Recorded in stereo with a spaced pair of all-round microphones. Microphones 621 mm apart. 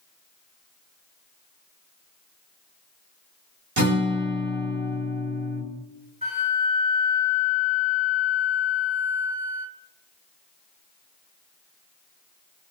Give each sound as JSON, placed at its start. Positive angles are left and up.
{"t": 3.8, "sound": "a guitar", "side_deg": -30, "distance_m": 0.9}
{"t": 6.2, "sound": "a flute", "side_deg": 10, "distance_m": 1.2}